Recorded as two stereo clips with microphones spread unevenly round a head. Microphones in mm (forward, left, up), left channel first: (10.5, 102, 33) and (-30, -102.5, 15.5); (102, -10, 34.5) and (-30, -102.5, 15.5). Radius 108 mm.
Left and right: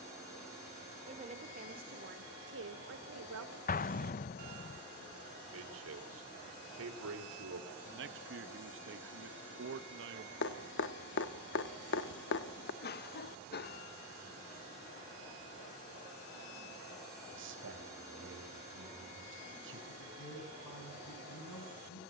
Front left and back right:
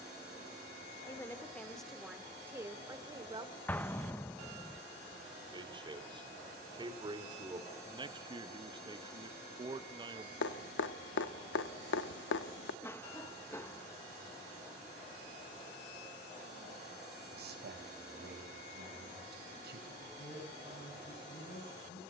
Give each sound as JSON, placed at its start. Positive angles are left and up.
{"t": 1.1, "sound": "a woman speaking", "azimuth_deg": -35, "distance_m": 3.0}
{"t": 3.7, "sound": "an explosion", "azimuth_deg": 120, "distance_m": 0.6}
{"t": 5.5, "sound": "a man speaking", "azimuth_deg": -85, "distance_m": 3.5}
{"t": 7.8, "sound": "a man speaking", "azimuth_deg": -90, "distance_m": 1.3}
{"t": 10.4, "sound": "dripping", "azimuth_deg": 40, "distance_m": 1.2}
{"t": 12.8, "sound": "a cough", "azimuth_deg": 115, "distance_m": 0.9}
{"t": 17.3, "sound": "a man speaking", "azimuth_deg": -130, "distance_m": 5.5}
{"t": 19.9, "sound": "a man speaking", "azimuth_deg": 80, "distance_m": 9.0}